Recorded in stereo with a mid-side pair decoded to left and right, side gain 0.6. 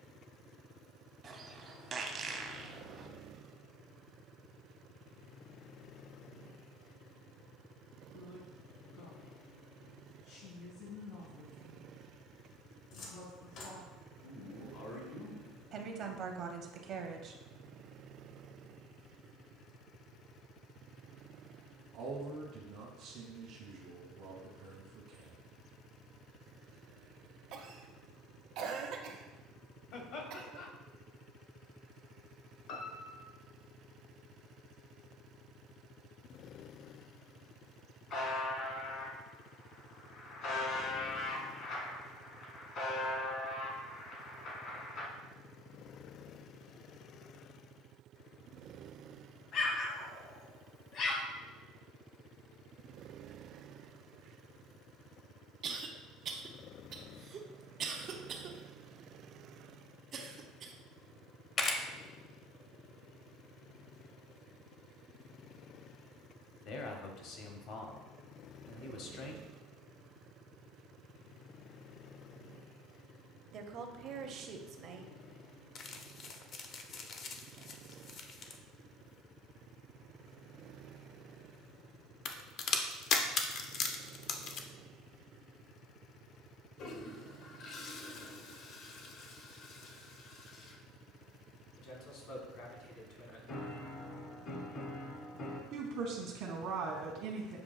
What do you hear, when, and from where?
1.2 s a bird: 40° right, 0.6 m
8.1 s a woman speaking: 70° left, 1.6 m
12.9 s a cupboard door: 70° left, 0.9 m
14.2 s a man speaking: 70° left, 1.3 m
15.7 s a woman speaking: 55° right, 0.7 m
21.9 s a man speaking: 65° right, 0.9 m
27.5 s a cough: 65° right, 0.7 m
29.9 s laughter: 70° left, 1.1 m
32.7 s a piano: 65° left, 0.8 m
38.1 s a buzzer: 65° left, 1.3 m
49.5 s an explosion: 60° left, 1.0 m
55.6 s a cough: 45° right, 0.7 m
61.6 s a camera shutter: 45° left, 0.6 m
66.6 s a man speaking: 60° left, 0.8 m
73.5 s a woman speaking: 55° right, 0.6 m
75.8 s crumpling: 50° left, 0.5 m
82.2 s a crack: 60° left, 0.5 m
86.8 s a toilet flushing: 60° left, 0.7 m
91.8 s a man speaking: 70° left, 1.4 m
93.5 s a piano: 50° left, 0.7 m
95.7 s a woman speaking: 60° right, 0.9 m